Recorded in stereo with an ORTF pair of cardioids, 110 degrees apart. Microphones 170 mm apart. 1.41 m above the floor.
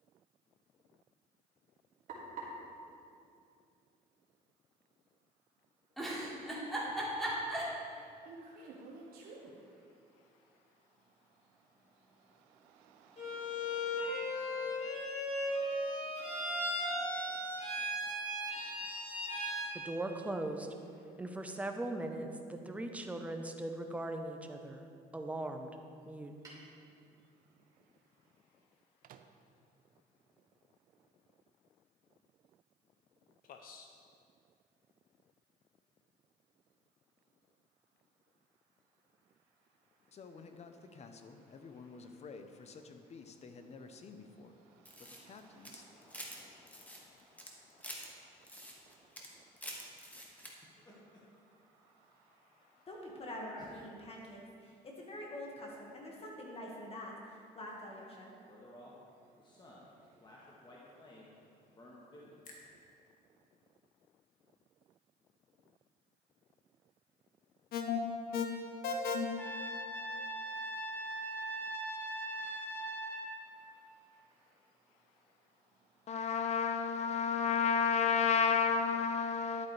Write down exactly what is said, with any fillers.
Incredible and true. The door closed, and for several minutes the three children stood regarding each other, alarmed, mute. Plus. So when it got to the castle, everyone was afraid for such a beast they had never seen before. But the captains... Don't be put out about eating pancakes. It's a very old custom, and there's something nice in that, laughed Alyosha. Further off, the sun, a flash of white flame, burned vividly.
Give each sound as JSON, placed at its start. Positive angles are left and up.
{"t": 2.1, "sound": "frying", "azimuth_deg": -55, "distance_m": 2.5}
{"t": 6.0, "sound": "a giggle", "azimuth_deg": 0, "distance_m": 2.0}
{"t": 8.2, "sound": "a woman speaking", "azimuth_deg": -70, "distance_m": 1.2}
{"t": 13.2, "sound": "a violin", "azimuth_deg": 45, "distance_m": 3.5}
{"t": 19.8, "sound": "a woman speaking", "azimuth_deg": -10, "distance_m": 0.8}
{"t": 26.4, "sound": "a snare drum", "azimuth_deg": -20, "distance_m": 2.5}
{"t": 29.0, "sound": "a microwave", "azimuth_deg": -55, "distance_m": 0.6}
{"t": 33.4, "sound": "a man speaking", "azimuth_deg": 60, "distance_m": 0.5}
{"t": 40.1, "sound": "a man speaking", "azimuth_deg": 40, "distance_m": 0.7}
{"t": 44.9, "sound": "a camera shutter", "azimuth_deg": 10, "distance_m": 1.4}
{"t": 50.6, "sound": "laughter", "azimuth_deg": 25, "distance_m": 1.5}
{"t": 52.9, "sound": "a woman speaking", "azimuth_deg": 35, "distance_m": 1.7}
{"t": 58.5, "sound": "a man speaking", "azimuth_deg": 25, "distance_m": 1.2}
{"t": 62.5, "sound": "a finger snap", "azimuth_deg": 50, "distance_m": 1.7}
{"t": 67.7, "sound": "an alarm", "azimuth_deg": 65, "distance_m": 0.9}
{"t": 69.4, "sound": "a trumpet", "azimuth_deg": 10, "distance_m": 0.9}
{"t": 76.1, "sound": "a trumpet", "azimuth_deg": 45, "distance_m": 0.6}